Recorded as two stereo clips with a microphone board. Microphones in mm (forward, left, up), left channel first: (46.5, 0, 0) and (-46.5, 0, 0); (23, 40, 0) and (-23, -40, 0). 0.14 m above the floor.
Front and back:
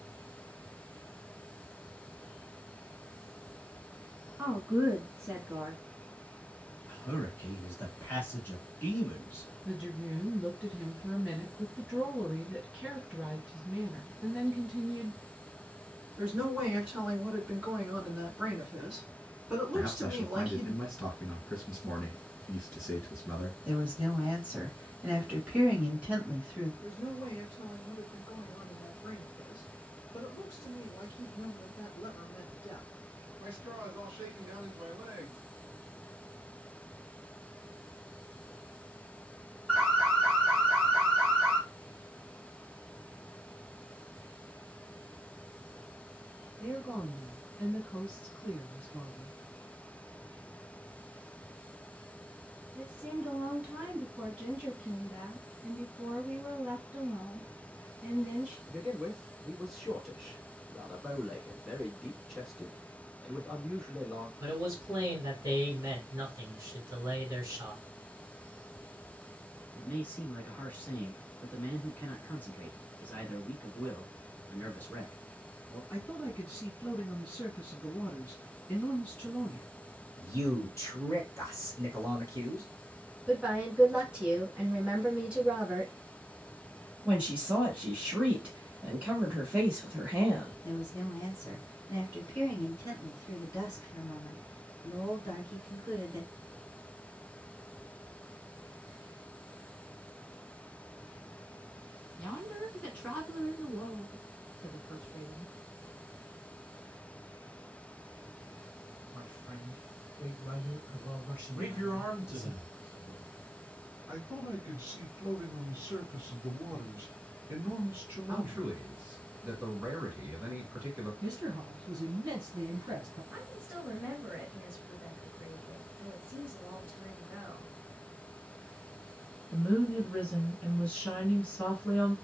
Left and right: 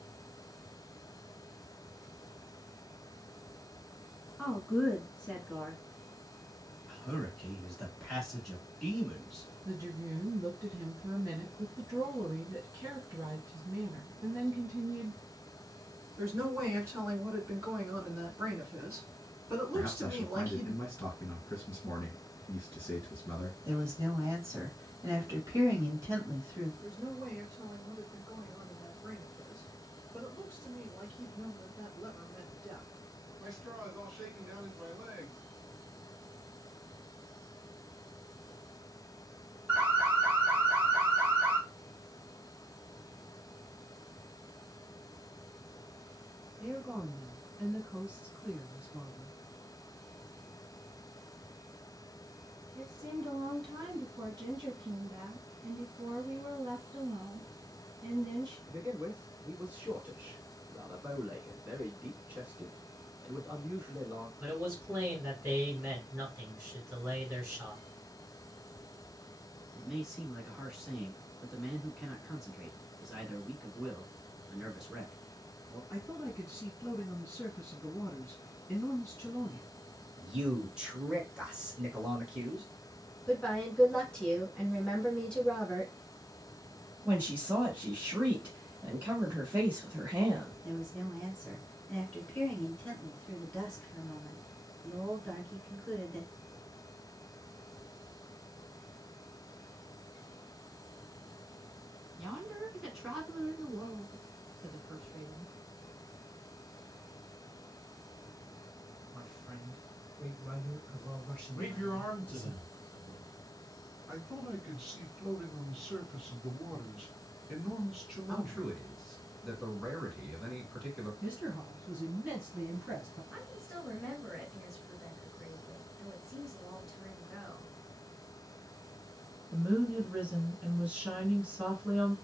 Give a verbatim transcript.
Oh, good, said Garth. A hurricane is the passage of demons. The dragoon looked at him for a minute with the drollery that characterized his manner, and then continued, There's no way of telling what had been going on in that brain of his, but it looks Perhaps to I me shall like find it in my stocking on Christmas morning, he used to say to his mother. There was no answer, and after peering intently through... There's no way of telling what had been going on in that brain of his, but it looks to me like he'd known that that lever meant death. My straw is all shaken down into my legs. They are gone now, and the coast's clear, Miss Margaret. It seemed a long time before Ginger came back, and before we were left alone. And then she... To begin with, he was shortish, rather bow-legged, very deep-chested, and with unusually long... But it was plain that they meant nothing should delay their shot. It may seem like a harsh saying, but the man who cannot concentrate is either weak of will, a nervous wreck. Well, I thought I could see floating on the surface of the waters enormous Trelawney. You tricked us, Nicolon accused. Goodbye and good luck to you, and remember me to Robert. When she saw it, she shrieked and covered her face with her hand. There was no answer, and after peering intently through the dusk for a moment, the old darky concluded that Yonder is a traveler in the world, said the first raven. My friend, great rider of all Russian... Wave your arm to them. I thought I could see floating on the surface of the waters enormous Trelawney. How true it is that the rarity of any particular... Mister Hobbs was immensely impressed by... I can still remember it, answered Rebecca gravely, though it seems a long time ago. The moon had risen and was shining softly on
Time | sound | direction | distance
4.4 | a woman speaking | 140° left | 1.2 m
6.9 | a man speaking | 20° right | 1.1 m
9.7 | a woman speaking | 95° right | 1.8 m
16.2 | a woman speaking | 110° right | 1.8 m
19.7 | a man speaking | 80° left | 1.9 m
23.6 | a woman speaking | 115° right | 1.3 m
26.8 | a woman speaking | 30° right | 1.4 m
33.4 | a man speaking | 155° left | 1.4 m
39.7 | an alarm | 100° right | 1.3 m
46.6 | a woman speaking | 55° right | 1.2 m
52.8 | a woman speaking | 95° right | 1.9 m
58.7 | a man speaking | 90° right | 1.1 m
64.4 | a man speaking | 160° right | 1.4 m
69.8 | a man speaking | 35° right | 1.1 m
75.9 | a man speaking | 50° left | 1.8 m
80.2 | a man speaking | 40° right | 1.6 m
83.3 | a woman speaking | 120° left | 1.1 m
87.0 | a woman speaking | 130° right | 1.1 m
90.6 | a woman speaking | 15° right | 1.6 m
102.2 | a woman speaking | 35° right | 1.0 m
109.1 | a man speaking | 5° right | 1.4 m
111.5 | a man speaking | 100° left | 1.7 m
114.1 | a man speaking | 160° left | 1.2 m
118.3 | a man speaking | 150° left | 1.2 m
121.2 | a woman speaking | 170° left | 1.5 m
123.3 | a woman speaking | 155° left | 1.3 m
129.5 | a woman speaking | 60° right | 1.4 m